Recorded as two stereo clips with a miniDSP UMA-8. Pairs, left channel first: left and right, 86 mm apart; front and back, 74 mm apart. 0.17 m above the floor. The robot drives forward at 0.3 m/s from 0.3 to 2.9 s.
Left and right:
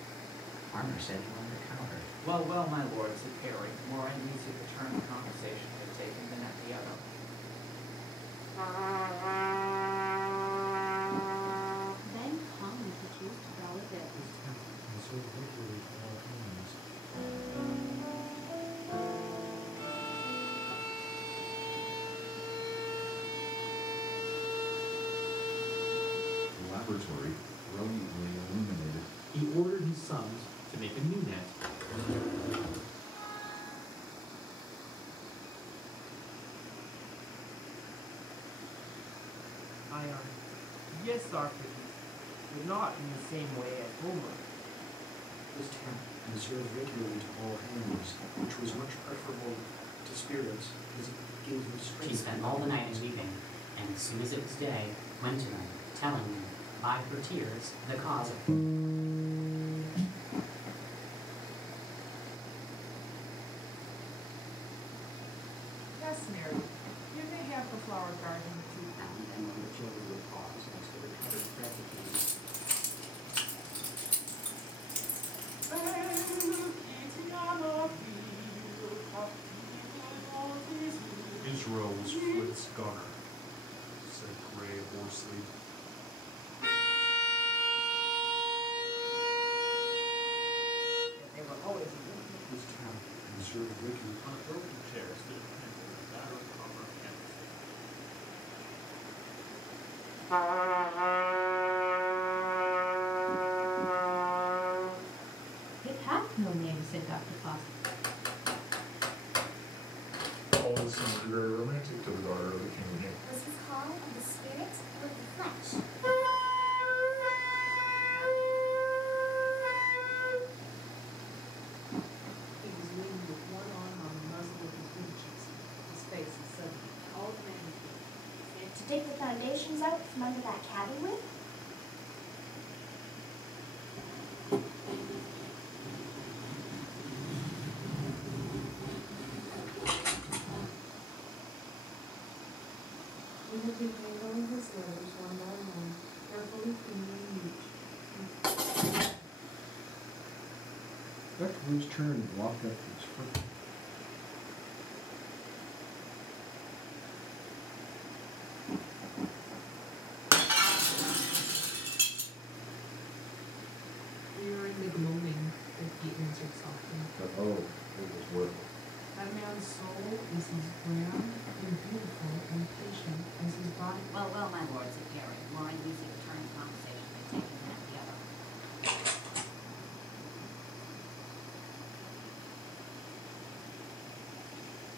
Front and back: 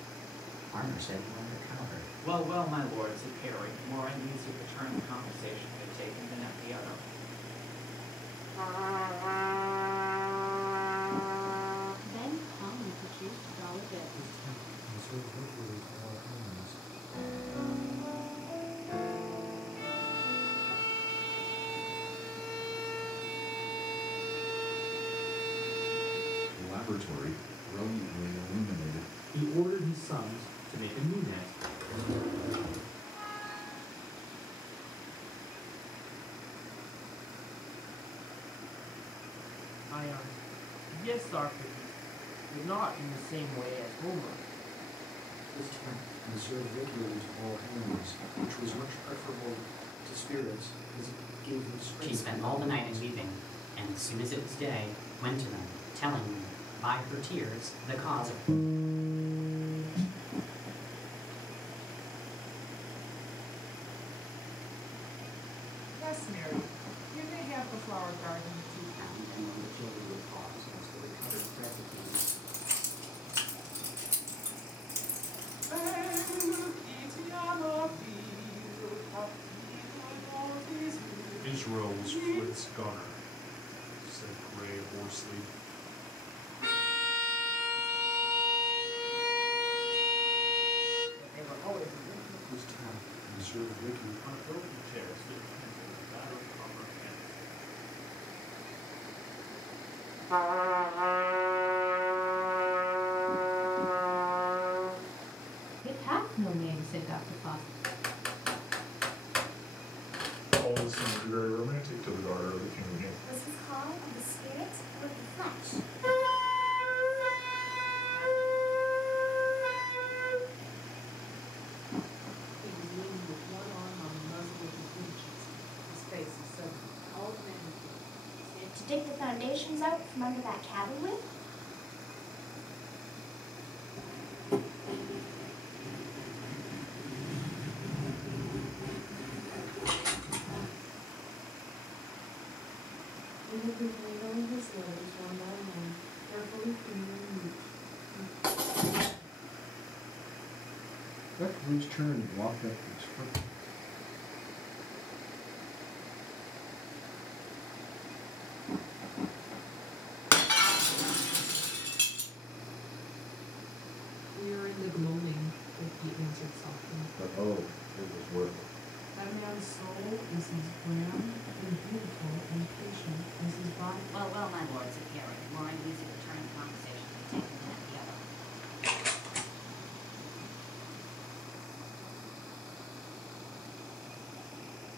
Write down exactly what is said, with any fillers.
Armor said you wanted a counter. Well, well, my lord, said Perry, the more uneasy the turn the conversation had taken than at the other. Then calmly produced the dollar bill. The laboratory, brilliantly illuminated. He ordered his sons to make a new net. Ion. Yes, Socrates, but not in the same way as Homer. This tent and served regularly to all animals, which was much preferable to spirits, as it gave them strength. She spent all the night in weeping, and as soon as it was day, went to them, telling them, by her tears, the cause of... Yes, Mary, you may have the flower garden too. And then when the children would pause, and so the colored thread became... Israel was Fritz Gunner, said Gray hoarsely. They were always in this town, and served Ricky on a broken chair stood a pencil with a battered copper candlestick. It hath no name, said Doctor Fawcett. All this seems very romantic to the daughter of the king of the game. Was his call of the spirit or the flesh? He was leaning with one arm on the muzzle of his winchester. His face is suddenly all manicured. To dig the foundations out from under that cabin with? He had been handling his letters one by one, carefully fingering each. Doctor Woods turned and walked up to his foot. We are in the gloaming, Ricky answered softly. But oh, it was worth it. That man's soul is as grand and beautiful and patient as his body. Well, well, my lord, said Perry, more uneasy to turn the conversation than taking one at the other.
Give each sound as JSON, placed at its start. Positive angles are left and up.
{"t": 0.7, "sound": "a man speaking", "azimuth_deg": 160, "distance_m": 1.4}
{"t": 2.2, "sound": "a woman speaking", "azimuth_deg": -105, "distance_m": 2.5}
{"t": 8.6, "sound": "a trumpet", "azimuth_deg": -175, "distance_m": 1.6}
{"t": 12.0, "sound": "a woman speaking", "azimuth_deg": -115, "distance_m": 1.3}
{"t": 14.2, "sound": "a man speaking", "azimuth_deg": -145, "distance_m": 2.5}
{"t": 17.1, "sound": "a piano", "azimuth_deg": -105, "distance_m": 1.1}
{"t": 19.7, "sound": "a violin", "azimuth_deg": -95, "distance_m": 2.5}
{"t": 26.6, "sound": "a man speaking", "azimuth_deg": 75, "distance_m": 1.4}
{"t": 29.3, "sound": "a man speaking", "azimuth_deg": -175, "distance_m": 1.9}
{"t": 31.6, "sound": "a drawer", "azimuth_deg": 160, "distance_m": 0.6}
{"t": 33.0, "sound": "a squeak", "azimuth_deg": 100, "distance_m": 1.1}
{"t": 39.9, "sound": "a man speaking", "azimuth_deg": -55, "distance_m": 1.0}
{"t": 45.5, "sound": "a man speaking", "azimuth_deg": 160, "distance_m": 1.6}
{"t": 52.0, "sound": "a man speaking", "azimuth_deg": -90, "distance_m": 2.5}
{"t": 58.5, "sound": "a guitar", "azimuth_deg": -145, "distance_m": 1.0}
{"t": 60.0, "sound": "a snare drum", "azimuth_deg": -160, "distance_m": 1.5}
{"t": 66.0, "sound": "a woman speaking", "azimuth_deg": 85, "distance_m": 1.0}
{"t": 69.0, "sound": "a man speaking", "azimuth_deg": 150, "distance_m": 1.9}
{"t": 71.2, "sound": "keys jangling", "azimuth_deg": 155, "distance_m": 1.4}
{"t": 75.7, "sound": "dripping", "azimuth_deg": -115, "distance_m": 0.6}
{"t": 81.4, "sound": "a man speaking", "azimuth_deg": -105, "distance_m": 1.0}
{"t": 86.6, "sound": "a violin", "azimuth_deg": -125, "distance_m": 2.5}
{"t": 91.2, "sound": "a man speaking", "azimuth_deg": -175, "distance_m": 1.0}
{"t": 92.5, "sound": "a man speaking", "azimuth_deg": 110, "distance_m": 1.1}
{"t": 94.2, "sound": "a man speaking", "azimuth_deg": 170, "distance_m": 1.1}
{"t": 100.3, "sound": "a trumpet", "azimuth_deg": 155, "distance_m": 0.8}
{"t": 105.8, "sound": "a woman speaking", "azimuth_deg": -25, "distance_m": 1.0}
{"t": 107.8, "sound": "typing on a keyboard", "azimuth_deg": 85, "distance_m": 1.1}
{"t": 110.6, "sound": "a man speaking", "azimuth_deg": -110, "distance_m": 2.0}
{"t": 113.2, "sound": "a woman speaking", "azimuth_deg": -125, "distance_m": 1.8}
{"t": 116.0, "sound": "a flute", "azimuth_deg": -80, "distance_m": 1.2}
{"t": 122.6, "sound": "a woman speaking", "azimuth_deg": -125, "distance_m": 2.5}
{"t": 127.0, "sound": "a woman speaking", "azimuth_deg": -160, "distance_m": 1.7}
{"t": 128.8, "sound": "a woman speaking", "azimuth_deg": 105, "distance_m": 1.2}
{"t": 134.0, "sound": "cutlery clinking", "azimuth_deg": -70, "distance_m": 2.5}
{"t": 139.7, "sound": "tearing paper", "azimuth_deg": 150, "distance_m": 1.4}
{"t": 143.5, "sound": "a woman speaking", "azimuth_deg": 170, "distance_m": 2.0}
{"t": 148.4, "sound": "writing", "azimuth_deg": -145, "distance_m": 1.4}
{"t": 151.4, "sound": "a man speaking", "azimuth_deg": -45, "distance_m": 1.1}
{"t": 153.3, "sound": "a thud", "azimuth_deg": 140, "distance_m": 1.3}
{"t": 160.3, "sound": "breaking glass", "azimuth_deg": -50, "distance_m": 0.9}
{"t": 164.3, "sound": "a woman speaking", "azimuth_deg": -175, "distance_m": 2.0}
{"t": 167.2, "sound": "a man speaking", "azimuth_deg": -105, "distance_m": 2.0}
{"t": 169.2, "sound": "a woman speaking", "azimuth_deg": -175, "distance_m": 2.0}
{"t": 174.1, "sound": "a woman speaking", "azimuth_deg": -85, "distance_m": 1.7}
{"t": 178.6, "sound": "tearing paper", "azimuth_deg": -90, "distance_m": 0.9}